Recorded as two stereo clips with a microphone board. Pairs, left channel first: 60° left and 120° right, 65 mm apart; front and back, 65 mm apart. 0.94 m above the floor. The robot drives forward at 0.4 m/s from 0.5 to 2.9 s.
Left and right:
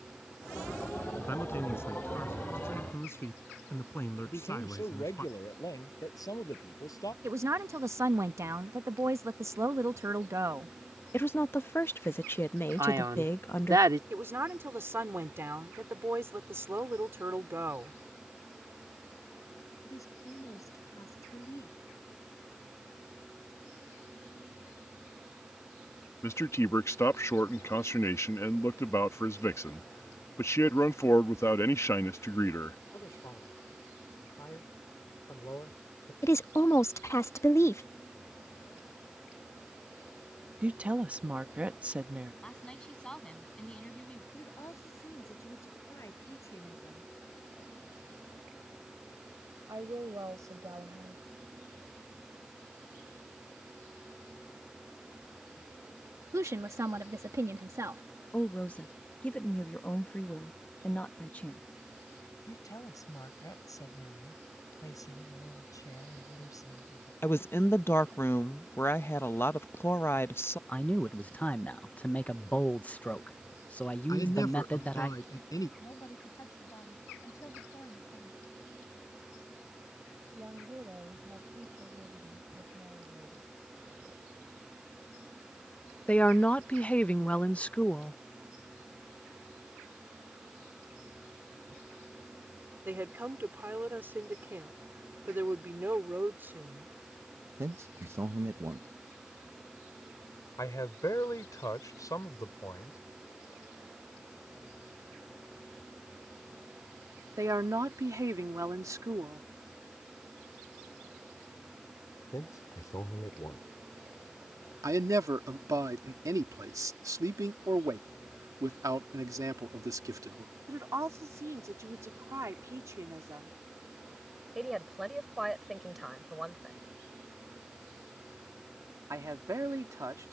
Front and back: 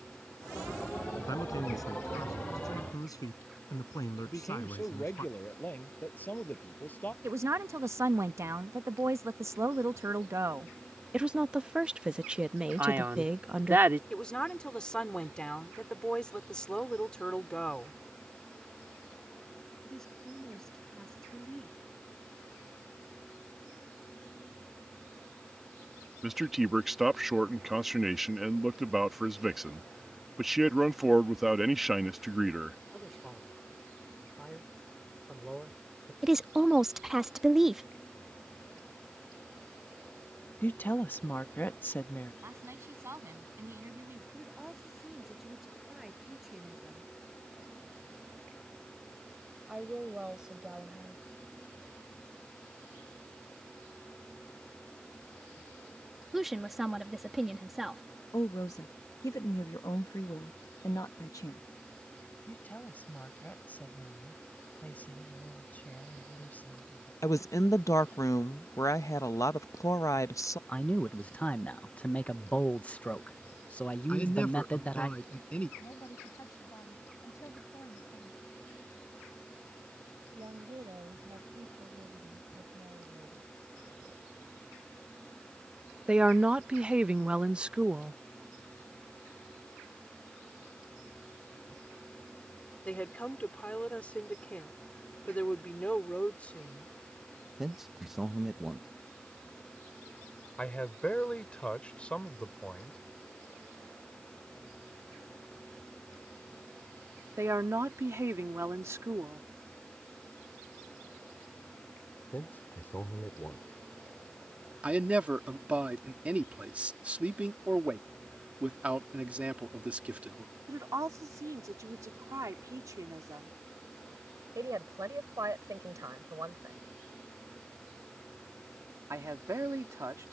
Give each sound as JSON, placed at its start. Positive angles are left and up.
{"t": 1.3, "sound": "a man speaking", "azimuth_deg": 10}
{"t": 4.2, "sound": "a man speaking", "azimuth_deg": 60}
{"t": 7.2, "sound": "a woman speaking", "azimuth_deg": -150}
{"t": 11.1, "sound": "a woman speaking", "azimuth_deg": 105}
{"t": 12.8, "sound": "a man speaking", "azimuth_deg": -125}
{"t": 14.1, "sound": "a woman speaking", "azimuth_deg": -75}
{"t": 19.8, "sound": "a woman speaking", "azimuth_deg": 80}
{"t": 26.2, "sound": "a man speaking", "azimuth_deg": 95}
{"t": 32.9, "sound": "a man speaking", "azimuth_deg": 85}
{"t": 36.2, "sound": "a woman speaking", "azimuth_deg": 95}
{"t": 40.6, "sound": "a woman speaking", "azimuth_deg": -55}
{"t": 42.4, "sound": "a woman speaking", "azimuth_deg": 135}
{"t": 44.3, "sound": "a woman speaking", "azimuth_deg": 95}
{"t": 49.7, "sound": "a woman speaking", "azimuth_deg": -100}
{"t": 56.3, "sound": "a woman speaking", "azimuth_deg": -95}
{"t": 58.3, "sound": "a woman speaking", "azimuth_deg": 0}
{"t": 62.5, "sound": "a woman speaking", "azimuth_deg": 60}
{"t": 67.2, "sound": "a woman speaking", "azimuth_deg": 20}
{"t": 70.7, "sound": "a man speaking", "azimuth_deg": 35}
{"t": 74.1, "sound": "a man speaking", "azimuth_deg": 70}
{"t": 75.8, "sound": "a woman speaking", "azimuth_deg": 35}
{"t": 80.4, "sound": "a woman speaking", "azimuth_deg": 175}
{"t": 86.1, "sound": "a woman speaking", "azimuth_deg": 115}
{"t": 92.8, "sound": "a woman speaking", "azimuth_deg": -65}
{"t": 97.6, "sound": "a man speaking", "azimuth_deg": -95}
{"t": 100.6, "sound": "a man speaking", "azimuth_deg": 70}
{"t": 107.4, "sound": "a woman speaking", "azimuth_deg": -140}
{"t": 112.3, "sound": "a man speaking", "azimuth_deg": 55}
{"t": 114.8, "sound": "a man speaking", "azimuth_deg": -115}
{"t": 120.7, "sound": "a woman speaking", "azimuth_deg": -155}
{"t": 124.5, "sound": "a woman speaking", "azimuth_deg": 150}
{"t": 129.1, "sound": "a man speaking", "azimuth_deg": -150}